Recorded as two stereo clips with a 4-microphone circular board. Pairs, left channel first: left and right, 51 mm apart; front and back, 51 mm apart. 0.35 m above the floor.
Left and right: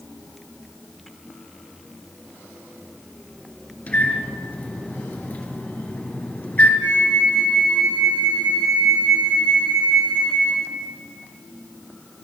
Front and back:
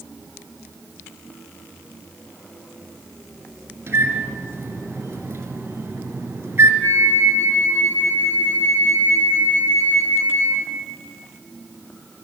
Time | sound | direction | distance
3.9 | a microwave | 155° left | 2 m
6.8 | a flute | 55° right | 4 m